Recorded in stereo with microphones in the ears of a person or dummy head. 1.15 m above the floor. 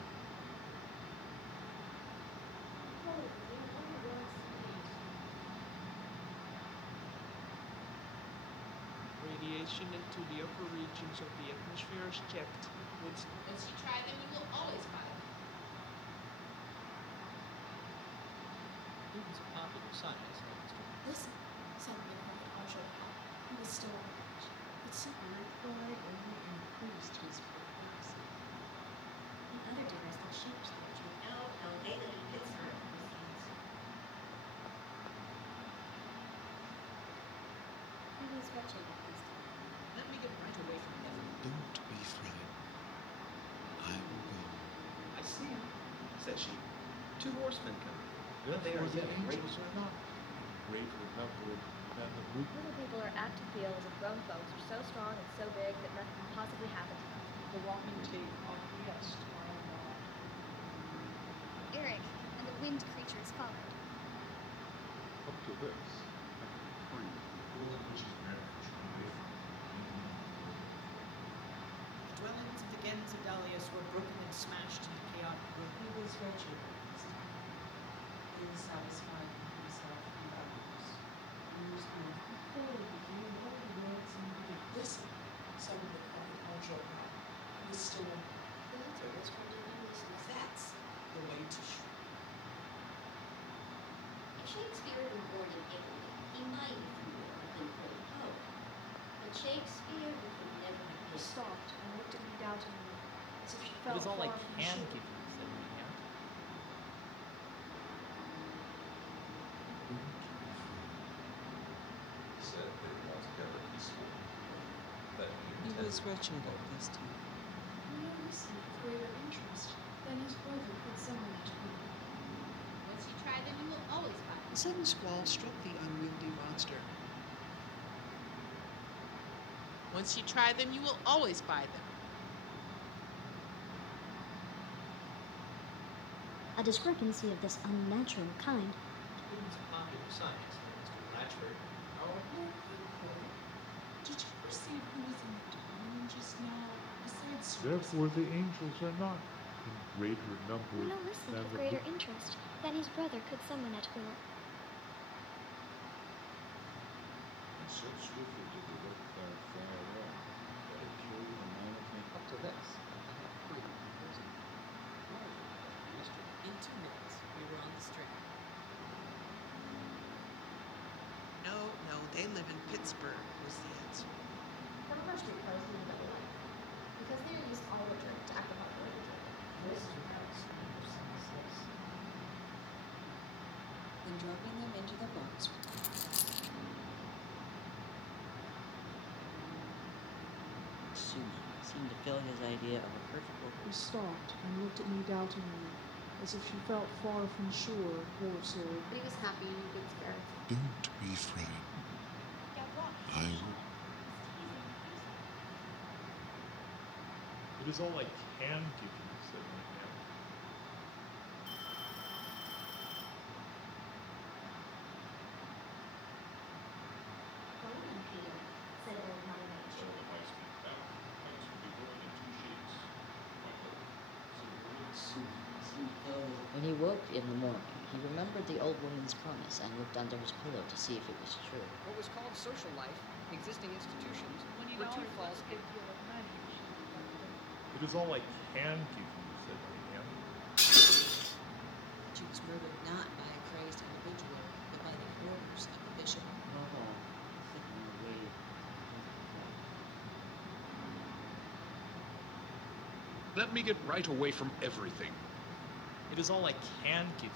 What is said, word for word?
Radiation into the upper regions of the atmosphere is checked with... Once you try them, you will always buy them. He was a popular scientist. Listen, said Leonard Arjot. He was still on the bench. But Super reply only increased his perplexity. The other dinners thought she was going No, no, they live in Pittsburgh. He was wretched at this time. Let me get right away from them. Don't be frightened. I will go. I see him, said she. Two horsemen coming. But they are yet great or not. Great or not good. Little people are apt to feel as if grown folks are so strong and so big that nothing can possibly happen to them. The walking tape on the west are not. Eric and the wind creatures followed. Up to this, I can free. The world which is marriage away from the dwellings of the Gens of Dalius were broken and smashed into chaotic ruin. He was wretched. He was satisfied with himself and others. Listen, some of the common Arjot is still on. That's the way to shrink. If Shakespeare were born in Italy, he might have been a great poet. But Shakespeare would never have been. Stopped and looked at me doubtingly, as if she felt. It was all I can give you, said Mia. Said they were altogether peaceful. That he was wretched at this time. No reason for your interest. Then his brother put someone to me. Once you try them, you will always buy them. A sudden squall struck the unwieldy monster. Once you try them, you will always buy them. A discrepancy of this unnatural kind. Students of popular science, Mister Blatchford. Oh, did you perceive who was in the tone just now? Besides, therefore the angels are not in greater number. No, listen with greater interest than his brother could summon at will. And so swiftly did the work fly far away that it killed the man of me. Up to this, I had pretty prison. In two minutes, we were on the Strand. No, no, they live in Pittsburgh, was the answer. What of our streetcars live in the life? Because they used all the drink to act about what they did. This is what senseless. Then dropping them into the box. Susan seemed to fill his idea of a perfect world. He stopped and looked at me doubtingly, as if she felt far from shore, poor soul. But he was happy in good spirits. Don't be frightened. I will. It is all I can give you, said my man. Go on, Peter, said old Mother Nature. So if I speak back, I must be going in two shapes. My love, Susan. When he woke in the morning, he remembered the old woman's promise and looked under his pillow to see if it was true. What was called social life, existing institutions, were two false gifts. It is all I can give you, said Abraham. She was murdered not by a crazed individual, but by the orders of the bishop. No, no. Let me get right away from everything. It is all I can give you.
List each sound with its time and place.
2.8 s a woman speaking: 25° left (ahead or behind), 3 m; by 5.2 s 50° left (ahead or behind), 2.5 m
9.2 s a woman speaking: centre (ahead or behind), 1.1 m
13.4 s a woman speaking: 45° left (ahead or behind), 6.5 m
19.1 s a man speaking: 25° right (ahead or behind), 1.6 m
21.0 s a woman speaking: 60° right (ahead or behind), 3 m
25.2 s a woman speaking: 55° right (ahead or behind), 1.8 m
29.5 s a woman speaking: 55° right (ahead or behind), 3.5 m
31.2 s a woman speaking: 5° left (ahead or behind), 9 m
38.2 s a woman speaking: 55° right (ahead or behind), 2.5 m
39.9 s a man speaking: 75° left (ahead or behind), 1.6 m
41.4 s a man speaking: 40° left (ahead or behind), 0.6 m
45.1 s a man speaking: 10° right (ahead or behind), 2.5 m
48.4 s a man speaking: 25° right (ahead or behind), 1.2 m
52.5 s a woman speaking: centre (ahead or behind), 1.4 m
57.5 s a woman speaking: 25° right (ahead or behind), 3 m
61.7 s a woman speaking: 15° left (ahead or behind), 0.5 m
65.3 s a man speaking: 5° left (ahead or behind), 0.9 m
67.6 s a man speaking: 20° left (ahead or behind), 10 m
72.1 s a man speaking: 65° right (ahead or behind), 2 m
75.8 s a woman speaking: 20° left (ahead or behind), 8.5 m
82.3 s a woman speaking: 40° right (ahead or behind), 3 m
84.7 s a woman speaking: 50° left (ahead or behind), 5 m
88.7 s a woman speaking: 45° right (ahead or behind), 5.5 m
90.1 s a man speaking: 40° left (ahead or behind), 4.5 m
94.4 s a woman speaking: 30° left (ahead or behind), 8.5 m
101.1 s a woman speaking: 20° right (ahead or behind), 2.5 m
103.9 s a man speaking: 10° right (ahead or behind), 0.5 m
109.9 s a man speaking: 10° left (ahead or behind), 4 m
112.3 s a man speaking: 45° left (ahead or behind), 7 m
115.6 s a woman speaking: 25° left (ahead or behind), 0.5 m
117.9 s a woman speaking: 10° right (ahead or behind), 5 m
122.8 s a woman speaking: 50° right (ahead or behind), 0.9 m
124.5 s a man speaking: 40° left (ahead or behind), 1.3 m
129.9 s a woman speaking: 60° left (ahead or behind), 0.6 m
136.6 s a woman speaking: 60° left (ahead or behind), 0.5 m
139.3 s a man speaking: 55° left (ahead or behind), 5 m
142.3 s a woman speaking: 55° right (ahead or behind), 5 m
147.6 s a man speaking: 10° left (ahead or behind), 0.7 m
150.8 s a woman speaking: 5° right (ahead or behind), 0.5 m
157.6 s a man speaking: 45° right (ahead or behind), 1.3 m
162.1 s a man speaking: 20° right (ahead or behind), 1.2 m
166.4 s a man speaking: 65° right (ahead or behind), 1.3 m
171.4 s a woman speaking: 55° left (ahead or behind), 0.8 m
174.9 s a woman speaking: 70° left (ahead or behind), 2.5 m
179.5 s a man speaking: 65° left (ahead or behind), 9 m
184.0 s a woman speaking: 25° left (ahead or behind), 2 m
185.6 s a dropped coin: 45° left (ahead or behind), 0.9 m
190.9 s a man speaking: 35° left (ahead or behind), 0.6 m
193.7 s a woman speaking: 20° right (ahead or behind), 0.6 m
198.9 s a woman speaking: 20° left (ahead or behind), 1.8 m
200.5 s a man speaking: 35° right (ahead or behind), 0.5 m
202.5 s a woman speaking: 35° left (ahead or behind), 2.0 m
207.6 s a man speaking: 15° left (ahead or behind), 1.2 m
211.5 s a phone ringing: 25° left (ahead or behind), 8.5 m
217.6 s a woman speaking: 5° right (ahead or behind), 4.5 m
219.7 s a man speaking: 45° right (ahead or behind), 6.5 m
224.9 s a man speaking: 25° left (ahead or behind), 6.5 m
226.5 s a man speaking: 30° left (ahead or behind), 0.9 m
231.8 s a man speaking: 5° right (ahead or behind), 0.9 m
234.6 s a woman speaking: 10° right (ahead or behind), 1.6 m
237.7 s a man speaking: 15° right (ahead or behind), 1.0 m
240.6 s breaking glass: 15° left (ahead or behind), 9.5 m
242.2 s a woman speaking: 55° right (ahead or behind), 1.5 m
246.4 s a man speaking: 45° right (ahead or behind), 1.0 m
253.3 s a man speaking: 5° right (ahead or behind), 0.8 m
256.1 s a man speaking: 75° left (ahead or behind), 0.7 m